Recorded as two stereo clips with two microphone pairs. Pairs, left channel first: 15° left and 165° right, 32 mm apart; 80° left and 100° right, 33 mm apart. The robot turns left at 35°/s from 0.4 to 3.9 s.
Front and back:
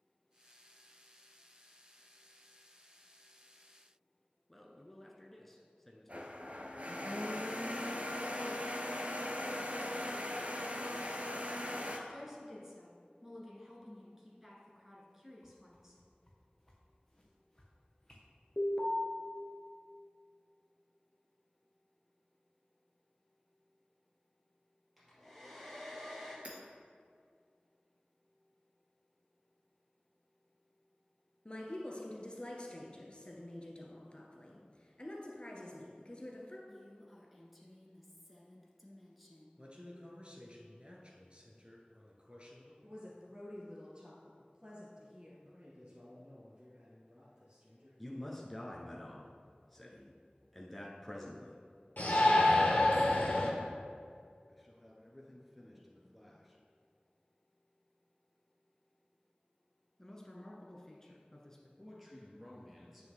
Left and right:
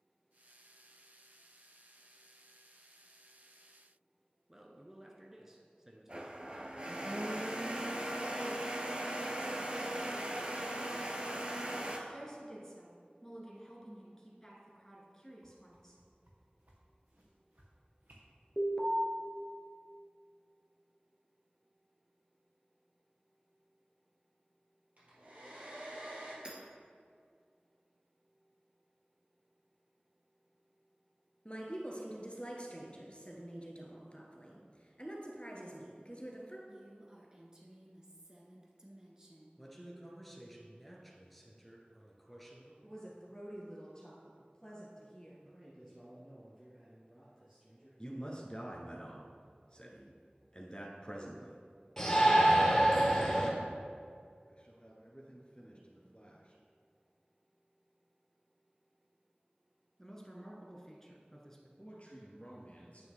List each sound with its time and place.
4.5 s a man speaking: 50° right, 1.1 m
6.1 s a blender: 145° right, 0.8 m
12.1 s a woman speaking: 135° left, 1.6 m
15.4 s a whoosh: 65° right, 2.0 m
18.6 s an alarm: 55° left, 1.2 m
25.0 s a hair dryer: 75° right, 3 m
26.4 s hammering: 150° right, 1.4 m
31.4 s a woman speaking: 50° left, 1.5 m
36.7 s a woman speaking: 75° right, 1.1 m
39.6 s a man speaking: 165° left, 1.4 m
42.8 s a woman speaking: 140° left, 1.9 m
45.3 s a man speaking: straight behind, 1.7 m
48.0 s a man speaking: 105° left, 1.1 m
52.0 s a shout: 10° left, 1.9 m
54.5 s a man speaking: 105° left, 1.5 m
60.0 s a man speaking: 40° left, 1.2 m
61.8 s a man speaking: 110° left, 2 m